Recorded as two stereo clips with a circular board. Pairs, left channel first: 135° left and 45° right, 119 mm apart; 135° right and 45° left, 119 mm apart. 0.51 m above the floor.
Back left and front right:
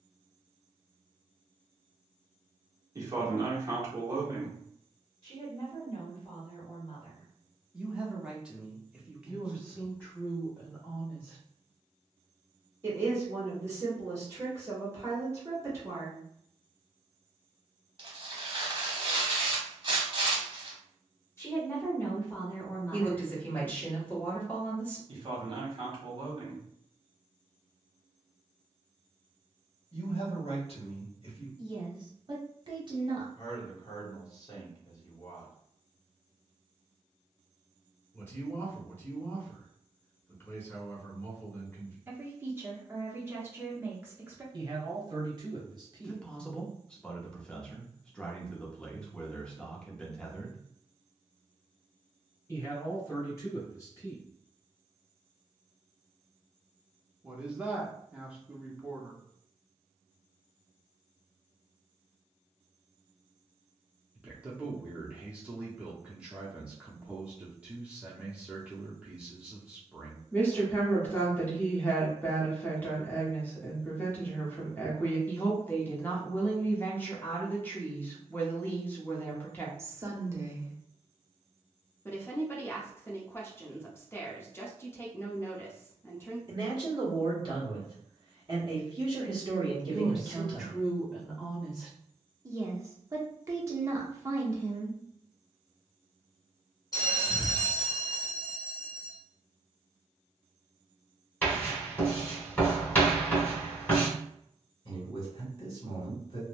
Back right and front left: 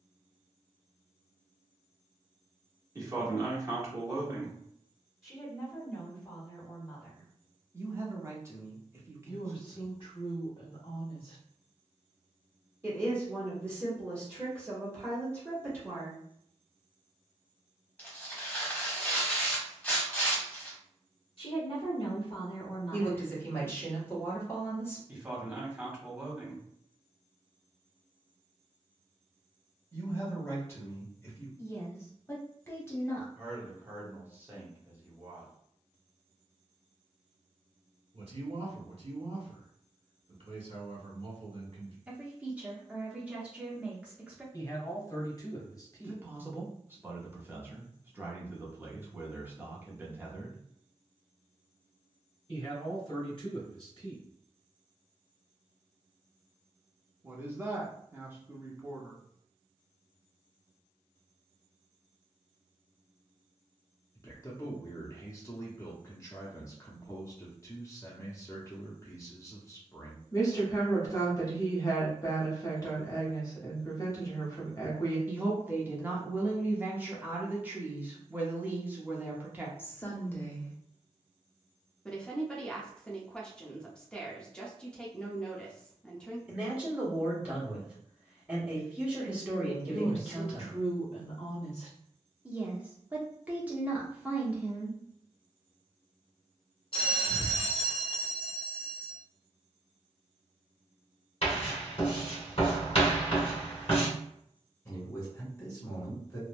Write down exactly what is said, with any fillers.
He felt an unaccountable loathing. She had never known father or mother. You have a right to me if you can You are keep me. so true and honest. It is one of the simplest tricks of a pilot's repertoire. She had never known father or mother. He looked as if he might shin up the waterfall on this. He felt an unaccountable loathing. You have a right to me if you... Yes, but they did not. Heart of the cardinal sank as he waddled. What do you offer? What do you offer? The place, however, muffled and confused. Every feature or every gesture it makes express... He had all thirty-two of his teeth. Is it possible? Sputtered the professor, striding to the place where their stock had been tethered. He had all thirty-two of his teeth. What is that? Asked the reporter. He picked up a weird, hastily built contrivance composed of two semicircular pieces of spring. Mister Pembroke thought that he had a bad effect on Agnes and prevented her from acquiescing. He hoped they did not willingly venture out of the trees where the leaves were their protection. Sunday. But if anybody asks any questions upstairs, just you take no notice and turn... Imagine the war done with, and a future historian giving an account of it. You are so true and honest. Yes, but they did not find him. With at this moment the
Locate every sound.
3.0 s a man speaking: straight ahead, 1.0 m
5.2 s a woman speaking: 160° left, 1.3 m
7.7 s a man speaking: 25° left, 0.8 m
9.3 s a woman speaking: 155° right, 1.6 m
12.8 s a woman speaking: straight ahead, 1.1 m
18.0 s tearing paper: 65° right, 1.0 m
21.4 s a woman speaking: 160° right, 1.4 m
22.9 s a woman speaking: 175° right, 1.2 m
25.1 s a man speaking: 25° right, 1.2 m
29.9 s a man speaking: 160° left, 1.3 m
31.6 s a woman speaking: 75° right, 0.9 m
33.4 s a man speaking: 105° left, 1.1 m
38.1 s a man speaking: 65° left, 1.4 m
42.1 s a woman speaking: 10° right, 0.7 m
44.5 s a man speaking: 85° right, 0.9 m
46.0 s a man speaking: 70° left, 0.7 m
52.5 s a man speaking: 165° right, 1.7 m
57.2 s a man speaking: 20° left, 0.7 m
64.2 s a man speaking: 110° right, 0.7 m
70.3 s a woman speaking: 165° right, 0.8 m
75.3 s a woman speaking: 90° left, 0.7 m
79.8 s a woman speaking: 85° right, 0.7 m
82.0 s a woman speaking: 155° left, 0.6 m
86.5 s a man speaking: 20° right, 1.5 m
89.9 s a woman speaking: 130° right, 1.3 m
92.5 s a woman speaking: 15° right, 0.8 m
96.9 s a bell: 170° right, 1.0 m
101.4 s writing: 150° right, 1.8 m
104.8 s a man speaking: 165° left, 1.9 m